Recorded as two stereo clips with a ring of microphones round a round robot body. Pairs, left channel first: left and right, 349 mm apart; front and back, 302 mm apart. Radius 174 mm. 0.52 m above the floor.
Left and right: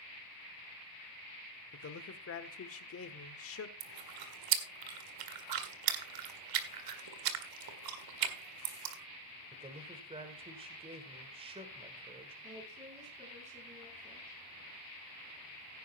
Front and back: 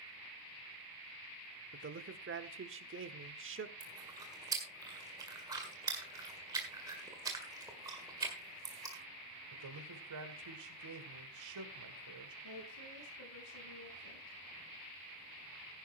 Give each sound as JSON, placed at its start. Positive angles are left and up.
{"t": 1.7, "sound": "a man speaking", "azimuth_deg": 135, "distance_m": 1.2}
{"t": 3.8, "sound": "chewing", "azimuth_deg": -100, "distance_m": 1.7}
{"t": 9.5, "sound": "a man speaking", "azimuth_deg": -165, "distance_m": 2.0}
{"t": 12.4, "sound": "a woman speaking", "azimuth_deg": -20, "distance_m": 5.5}